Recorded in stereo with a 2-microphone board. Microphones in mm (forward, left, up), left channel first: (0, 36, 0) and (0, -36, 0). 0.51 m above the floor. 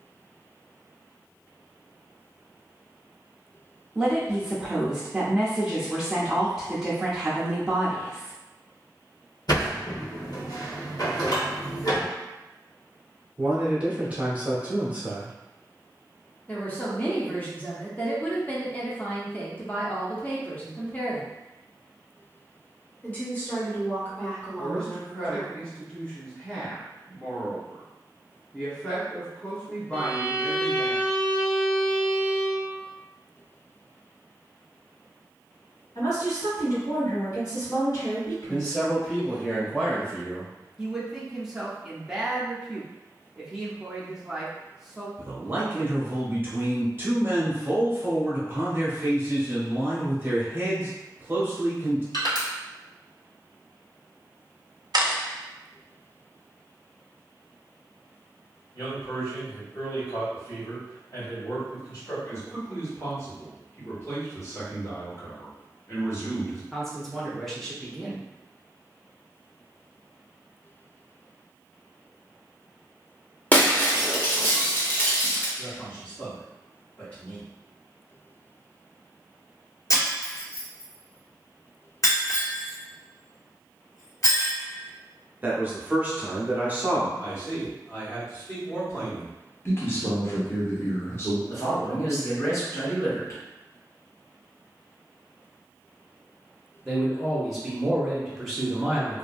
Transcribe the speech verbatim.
Let it be supposed that messages were sent off to the different heavenly bodies. One at a different time saw two inside. There were so many versions of it that it would have been an edifying thing to buy all the papers and compare them. The two started to walk back along. Aristocratic institutions have, moreover, the effect of closely binding every man. I must do something to warn her against this voluntary weakness. There's several people here inquiring for you. He would think himself in bad repute if he employed his life so... The like interval between two men fall forward upon their faces in line with their heads closely con... Young Pershing had early caught the fever and had worked with construction. As quickly as possible, he replaced the second dial cover and resumed his... Constance wondered where she should begin. Whereupon she spoke, but to me. That was the first time that I saw him. I see. I had to speak more plainly. I think he saw from ear to ear, so... The following is the address which I delivered. They would always be more ready to pursue the mile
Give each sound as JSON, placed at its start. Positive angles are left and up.
{"t": 4.0, "sound": "a woman speaking", "side_deg": -5, "distance_m": 0.6}
{"t": 9.5, "sound": "a sliding door", "side_deg": 65, "distance_m": 0.9}
{"t": 13.4, "sound": "a man speaking", "side_deg": -20, "distance_m": 0.9}
{"t": 16.5, "sound": "a woman speaking", "side_deg": 25, "distance_m": 0.7}
{"t": 23.0, "sound": "a woman speaking", "side_deg": 25, "distance_m": 1.2}
{"t": 24.6, "sound": "a man speaking", "side_deg": 15, "distance_m": 1.1}
{"t": 29.9, "sound": "a violin", "side_deg": 15, "distance_m": 0.6}
{"t": 36.0, "sound": "a woman speaking", "side_deg": 55, "distance_m": 1.8}
{"t": 38.5, "sound": "a man speaking", "side_deg": 20, "distance_m": 1.5}
{"t": 40.8, "sound": "a man speaking", "side_deg": -10, "distance_m": 0.6}
{"t": 45.2, "sound": "a man speaking", "side_deg": -30, "distance_m": 1.0}
{"t": 52.1, "sound": "crushing", "side_deg": 60, "distance_m": 1.5}
{"t": 54.9, "sound": "a camera shutter", "side_deg": -65, "distance_m": 0.6}
{"t": 58.7, "sound": "a man speaking", "side_deg": 65, "distance_m": 1.7}
{"t": 62.3, "sound": "a man speaking", "side_deg": 45, "distance_m": 1.6}
{"t": 66.7, "sound": "a man speaking", "side_deg": 5, "distance_m": 0.7}
{"t": 73.5, "sound": "breaking glass", "side_deg": 25, "distance_m": 0.7}
{"t": 75.6, "sound": "a man speaking", "side_deg": 20, "distance_m": 1.0}
{"t": 79.9, "sound": "breaking glass", "side_deg": 50, "distance_m": 1.3}
{"t": 85.4, "sound": "a man speaking", "side_deg": -25, "distance_m": 0.7}
{"t": 87.2, "sound": "a man speaking", "side_deg": 40, "distance_m": 1.2}
{"t": 89.7, "sound": "a man speaking", "side_deg": 35, "distance_m": 1.1}
{"t": 91.5, "sound": "a man speaking", "side_deg": 45, "distance_m": 1.4}
{"t": 96.8, "sound": "a man speaking", "side_deg": 0, "distance_m": 0.9}